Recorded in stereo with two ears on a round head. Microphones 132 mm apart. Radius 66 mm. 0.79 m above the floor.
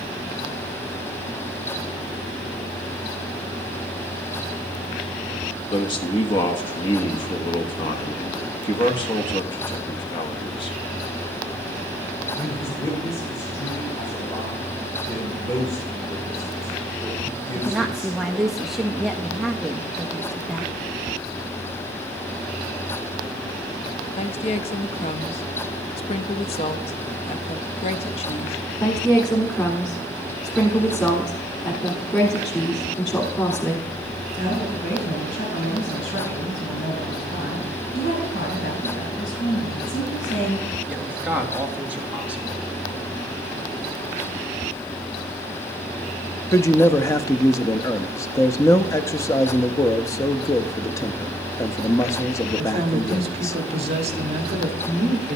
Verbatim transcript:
Let us leave off dreaming for a little time and give ourselves up to technicalities. And his witness is true as a lie, then boast in witnesses. I cannot see why Lucy shouldn't yet be happy because of that. Place the eggs in the crumbs, sprinkle with salt, pepper, grated cheese. Place the eggs on the crumbs, sprinkle with salt, pepper, grated cheese, and chopped parsley. Don't let the grater chop onions and shrapnels in a moment of time. You have a part about that this morning, saying, "Yet with God all things are possible." Heard you never have to use it in earnest. There's no exercise in the world so good for the temper and for the muscles of the back and wrist. People possess the method of communicating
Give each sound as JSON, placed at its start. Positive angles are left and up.
{"t": 5.7, "sound": "a man speaking", "side_deg": 35, "distance_m": 1.0}
{"t": 12.4, "sound": "a man speaking", "side_deg": 20, "distance_m": 2.0}
{"t": 17.6, "sound": "a woman speaking", "side_deg": 0, "distance_m": 0.6}
{"t": 24.2, "sound": "a woman speaking", "side_deg": 40, "distance_m": 0.7}
{"t": 28.8, "sound": "a woman speaking", "side_deg": 10, "distance_m": 1.7}
{"t": 34.3, "sound": "a woman speaking", "side_deg": 80, "distance_m": 5.0}
{"t": 40.9, "sound": "a man speaking", "side_deg": -10, "distance_m": 1.4}
{"t": 46.5, "sound": "a man speaking", "side_deg": 20, "distance_m": 0.6}
{"t": 52.6, "sound": "a woman speaking", "side_deg": -45, "distance_m": 1.5}